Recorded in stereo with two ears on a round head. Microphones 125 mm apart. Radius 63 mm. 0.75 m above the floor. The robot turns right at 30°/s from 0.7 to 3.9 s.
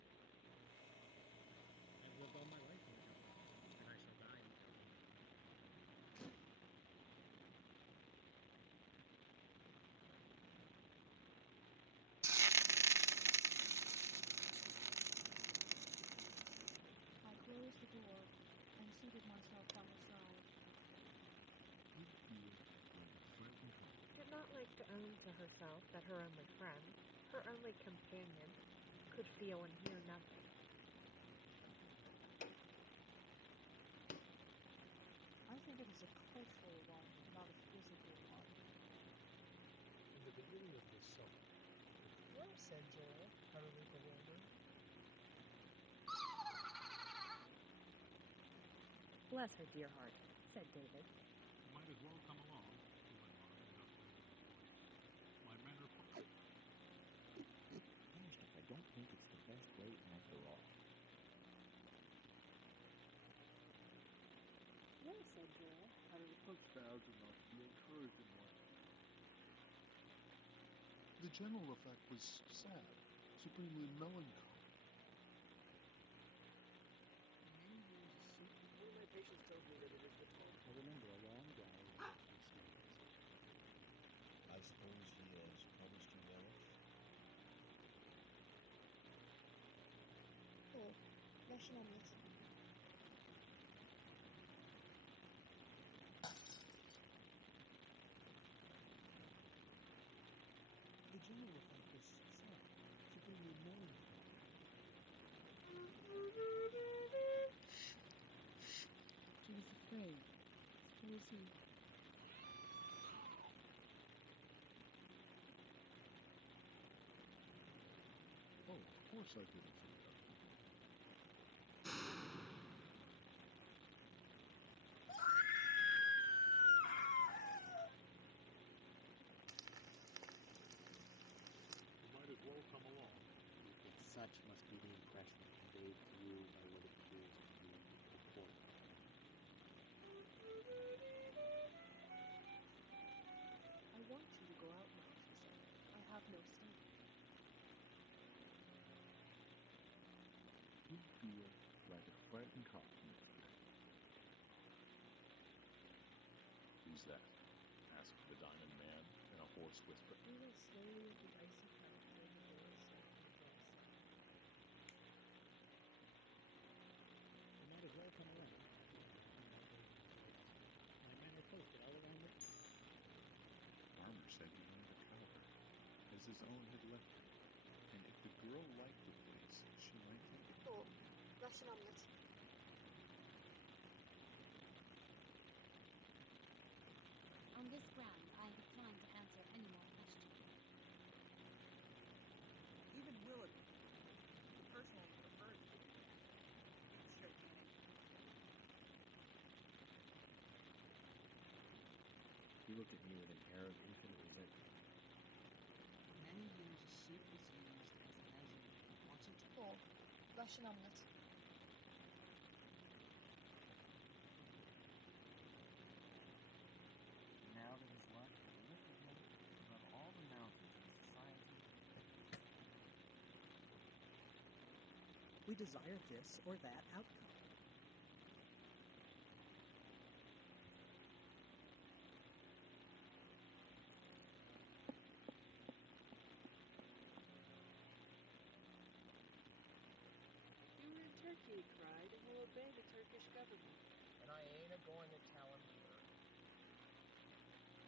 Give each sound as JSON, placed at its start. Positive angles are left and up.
{"t": 2.0, "sound": "a man speaking", "azimuth_deg": 40}
{"t": 6.2, "sound": "a camera shutter", "side_deg": 5}
{"t": 12.2, "sound": "frying", "side_deg": -20}
{"t": 17.2, "sound": "a woman speaking", "side_deg": -30}
{"t": 19.7, "sound": "a crack", "side_deg": -60}
{"t": 21.9, "sound": "a man speaking", "side_deg": -70}
{"t": 24.1, "sound": "a woman speaking", "side_deg": 10}
{"t": 29.9, "sound": "a rattle", "side_deg": 65}
{"t": 35.5, "sound": "a woman speaking", "side_deg": 25}
{"t": 40.1, "sound": "a man speaking", "side_deg": 55}
{"t": 42.3, "sound": "a woman speaking", "side_deg": -30}
{"t": 46.1, "sound": "laughter", "side_deg": 0}
{"t": 49.3, "sound": "a woman speaking", "side_deg": -15}
{"t": 51.6, "sound": "a man speaking", "side_deg": -10}
{"t": 56.1, "sound": "tape being pulled", "side_deg": -75}
{"t": 58.1, "sound": "a man speaking", "side_deg": -20}
{"t": 65.0, "sound": "a woman speaking", "side_deg": -20}
{"t": 66.5, "sound": "a man speaking", "side_deg": -15}
{"t": 71.2, "sound": "a man speaking", "side_deg": 35}
{"t": 77.4, "sound": "a woman speaking", "side_deg": 70}
{"t": 78.8, "sound": "a man speaking", "side_deg": -70}
{"t": 80.7, "sound": "a man speaking", "side_deg": -5}
{"t": 82.0, "sound": "a dog barking", "side_deg": 5}
{"t": 84.5, "sound": "a man speaking", "side_deg": 60}
{"t": 90.7, "sound": "a woman speaking", "side_deg": 60}
{"t": 96.2, "sound": "breaking glass", "side_deg": 35}
{"t": 101.1, "sound": "a man speaking", "side_deg": 45}
{"t": 105.6, "sound": "a flute", "side_deg": 50}
{"t": 107.6, "sound": "a hiss", "side_deg": 75}
{"t": 109.4, "sound": "a woman speaking", "side_deg": 35}
{"t": 112.2, "sound": "a scream", "side_deg": -60}
{"t": 118.7, "sound": "a man speaking", "side_deg": 35}
{"t": 121.8, "sound": "a door slam", "side_deg": 5}
{"t": 125.1, "sound": "a scream", "side_deg": 60}
{"t": 129.5, "sound": "frying", "side_deg": -30}
{"t": 132.0, "sound": "a man speaking", "side_deg": -35}
{"t": 133.8, "sound": "a man speaking", "side_deg": 45}
{"t": 140.0, "sound": "a flute", "side_deg": -85}
{"t": 143.9, "sound": "a woman speaking", "side_deg": -30}
{"t": 150.9, "sound": "a man speaking", "side_deg": 10}
{"t": 156.8, "sound": "a man speaking", "side_deg": 30}
{"t": 160.2, "sound": "a woman speaking", "side_deg": 50}
{"t": 164.9, "sound": "a finger snap", "side_deg": 40}
{"t": 167.6, "sound": "a man speaking", "side_deg": 75}
{"t": 172.4, "sound": "a bell", "side_deg": 65}
{"t": 174.0, "sound": "a man speaking", "side_deg": 60}
{"t": 180.7, "sound": "a woman speaking", "side_deg": -30}
{"t": 187.5, "sound": "a woman speaking", "side_deg": -35}
{"t": 192.9, "sound": "a woman speaking", "side_deg": -20}
{"t": 202.7, "sound": "a man speaking", "side_deg": 15}
{"t": 206.1, "sound": "a woman speaking", "side_deg": 0}
{"t": 209.6, "sound": "a woman speaking", "side_deg": -30}
{"t": 217.4, "sound": "a man speaking", "side_deg": 20}
{"t": 222.0, "sound": "a drawer", "side_deg": 80}
{"t": 225.5, "sound": "a man speaking", "side_deg": 20}
{"t": 230.6, "sound": "a child speaking", "side_deg": -15}
{"t": 234.6, "sound": "knocking", "side_deg": -40}
{"t": 240.8, "sound": "a woman speaking", "side_deg": -65}
{"t": 244.2, "sound": "a woman speaking", "side_deg": -5}